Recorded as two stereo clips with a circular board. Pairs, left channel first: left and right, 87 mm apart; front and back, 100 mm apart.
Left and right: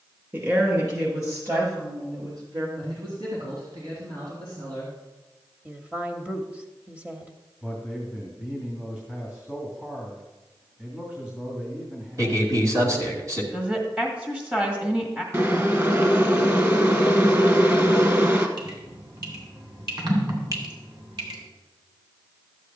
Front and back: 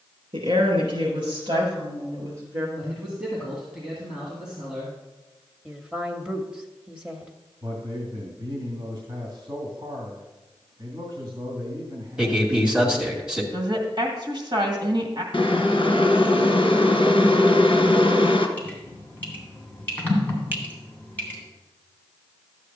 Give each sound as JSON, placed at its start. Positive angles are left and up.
{"t": 0.3, "sound": "a woman speaking", "azimuth_deg": -155, "distance_m": 4.5}
{"t": 2.8, "sound": "a man speaking", "azimuth_deg": -100, "distance_m": 2.5}
{"t": 5.7, "sound": "a woman speaking", "azimuth_deg": -125, "distance_m": 1.0}
{"t": 7.6, "sound": "a man speaking", "azimuth_deg": -160, "distance_m": 2.0}
{"t": 12.2, "sound": "a man speaking", "azimuth_deg": -105, "distance_m": 1.9}
{"t": 13.5, "sound": "a woman speaking", "azimuth_deg": -160, "distance_m": 2.0}
{"t": 15.3, "sound": "boiling", "azimuth_deg": -30, "distance_m": 1.2}
{"t": 18.6, "sound": "dripping", "azimuth_deg": -70, "distance_m": 2.5}
{"t": 20.5, "sound": "a finger snap", "azimuth_deg": -120, "distance_m": 1.1}